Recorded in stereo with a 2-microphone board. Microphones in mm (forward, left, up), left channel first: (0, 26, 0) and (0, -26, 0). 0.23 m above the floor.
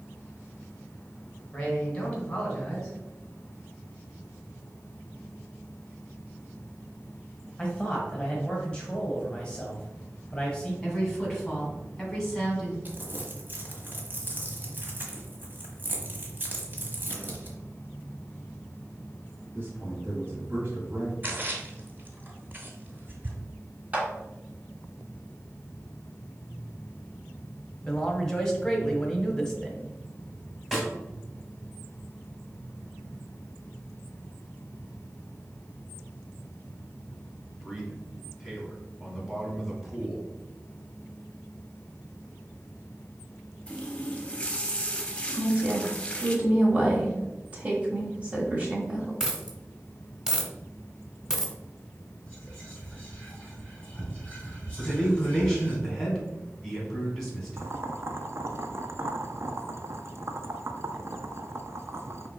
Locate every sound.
1.5 s a man speaking: 15° left (ahead or behind), 2.0 m
7.6 s a man speaking: 15° left (ahead or behind), 1.2 m
10.8 s a woman speaking: 10° left (ahead or behind), 2 m
12.8 s crumpling: 40° right (ahead or behind), 1.1 m
19.5 s a man speaking: 40° right (ahead or behind), 1.6 m
21.2 s a splash: 40° right (ahead or behind), 1.0 m
23.9 s a clap: 25° right (ahead or behind), 1.3 m
27.8 s a man speaking: 10° left (ahead or behind), 1.0 m
30.7 s a snare drum: 5° right (ahead or behind), 1.7 m
37.6 s a man speaking: 5° right (ahead or behind), 1.7 m
43.7 s a running tap: 20° left (ahead or behind), 0.6 m
45.4 s a woman speaking: 25° right (ahead or behind), 1.3 m
49.2 s a dropped coin: 10° right (ahead or behind), 1.0 m
52.3 s whispering: 15° left (ahead or behind), 2 m
54.8 s a man speaking: 10° left (ahead or behind), 1.8 m
57.6 s boiling: 60° right (ahead or behind), 0.5 m